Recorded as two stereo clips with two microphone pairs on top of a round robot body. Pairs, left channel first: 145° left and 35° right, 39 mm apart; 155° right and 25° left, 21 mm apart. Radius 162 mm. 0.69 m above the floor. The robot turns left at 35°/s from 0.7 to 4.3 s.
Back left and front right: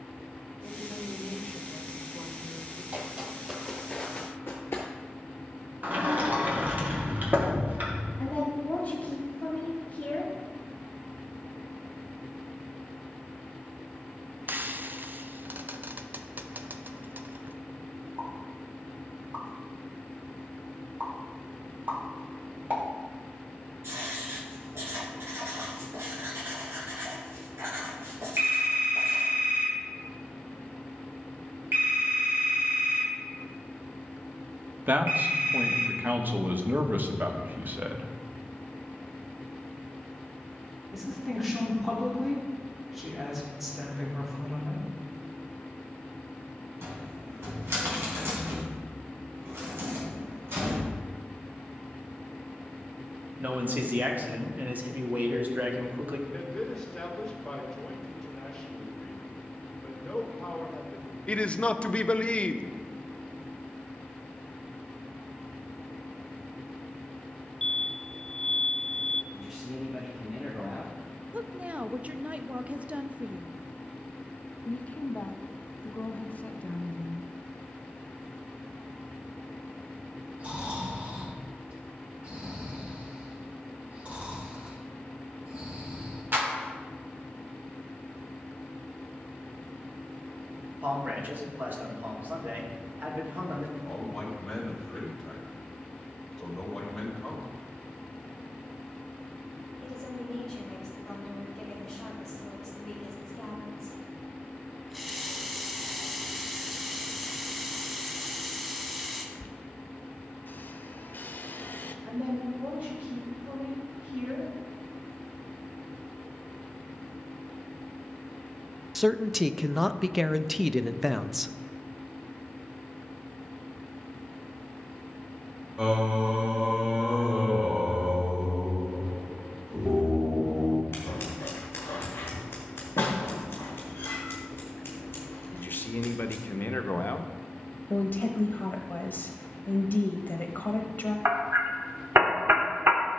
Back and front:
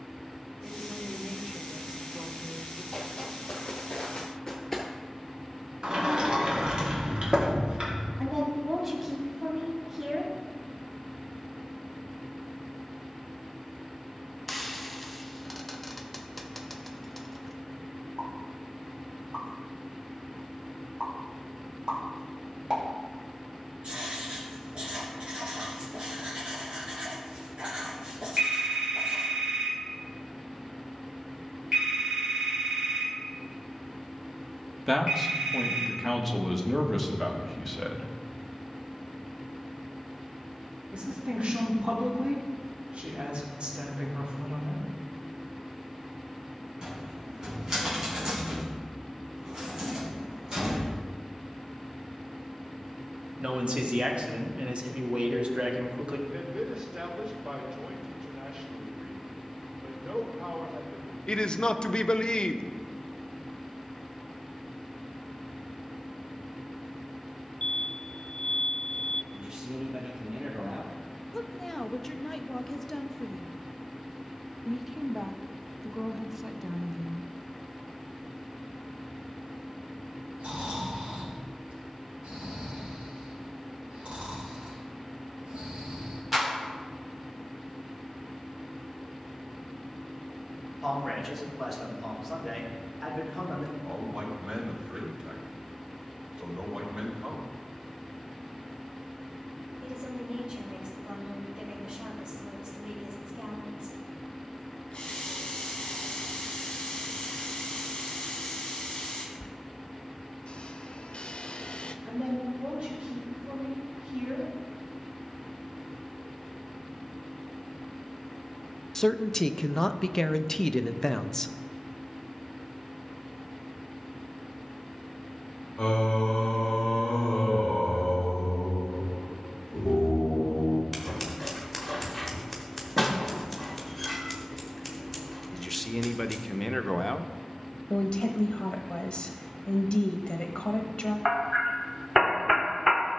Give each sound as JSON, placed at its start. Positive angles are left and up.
{"t": 0.6, "sound": "a woman speaking", "azimuth_deg": 120, "distance_m": 1.8}
{"t": 2.9, "sound": "footsteps", "azimuth_deg": -80, "distance_m": 1.3}
{"t": 5.8, "sound": "a sliding door", "azimuth_deg": -15, "distance_m": 2.0}
{"t": 8.2, "sound": "a woman speaking", "azimuth_deg": 95, "distance_m": 2.5}
{"t": 14.5, "sound": "frying", "azimuth_deg": -65, "distance_m": 0.7}
{"t": 18.2, "sound": "a pop", "azimuth_deg": -15, "distance_m": 2.5}
{"t": 23.8, "sound": "writing", "azimuth_deg": -20, "distance_m": 2.0}
{"t": 28.4, "sound": "a phone ringing", "azimuth_deg": -40, "distance_m": 2.5}
{"t": 34.9, "sound": "a man speaking", "azimuth_deg": -65, "distance_m": 1.3}
{"t": 40.9, "sound": "a woman speaking", "azimuth_deg": 45, "distance_m": 2.0}
{"t": 46.8, "sound": "a cupboard door", "azimuth_deg": -35, "distance_m": 3.5}
{"t": 53.4, "sound": "a man speaking", "azimuth_deg": -5, "distance_m": 1.6}
{"t": 56.3, "sound": "a man speaking", "azimuth_deg": 55, "distance_m": 3.5}
{"t": 61.3, "sound": "a man speaking", "azimuth_deg": -160, "distance_m": 0.8}
{"t": 67.6, "sound": "an explosion", "azimuth_deg": -135, "distance_m": 0.6}
{"t": 69.3, "sound": "a man speaking", "azimuth_deg": 30, "distance_m": 1.7}
{"t": 71.3, "sound": "a woman speaking", "azimuth_deg": -75, "distance_m": 0.8}
{"t": 74.7, "sound": "a woman speaking", "azimuth_deg": 95, "distance_m": 0.8}
{"t": 80.4, "sound": "snoring", "azimuth_deg": 15, "distance_m": 5.0}
{"t": 86.3, "sound": "a clap", "azimuth_deg": -55, "distance_m": 3.0}
{"t": 90.8, "sound": "a man speaking", "azimuth_deg": -55, "distance_m": 2.5}
{"t": 93.8, "sound": "a man speaking", "azimuth_deg": 60, "distance_m": 3.5}
{"t": 99.8, "sound": "a woman speaking", "azimuth_deg": 50, "distance_m": 2.5}
{"t": 104.9, "sound": "a running tap", "azimuth_deg": -120, "distance_m": 1.7}
{"t": 109.3, "sound": "a squeak", "azimuth_deg": 180, "distance_m": 0.8}
{"t": 112.0, "sound": "a woman speaking", "azimuth_deg": 5, "distance_m": 4.0}
{"t": 119.0, "sound": "a man speaking", "azimuth_deg": -95, "distance_m": 0.6}
{"t": 125.8, "sound": "singing", "azimuth_deg": -110, "distance_m": 0.7}
{"t": 130.9, "sound": "scissors", "azimuth_deg": 115, "distance_m": 0.8}
{"t": 135.5, "sound": "a man speaking", "azimuth_deg": 120, "distance_m": 0.9}
{"t": 137.9, "sound": "a woman speaking", "azimuth_deg": 175, "distance_m": 1.0}
{"t": 141.2, "sound": "hammering", "azimuth_deg": -60, "distance_m": 1.0}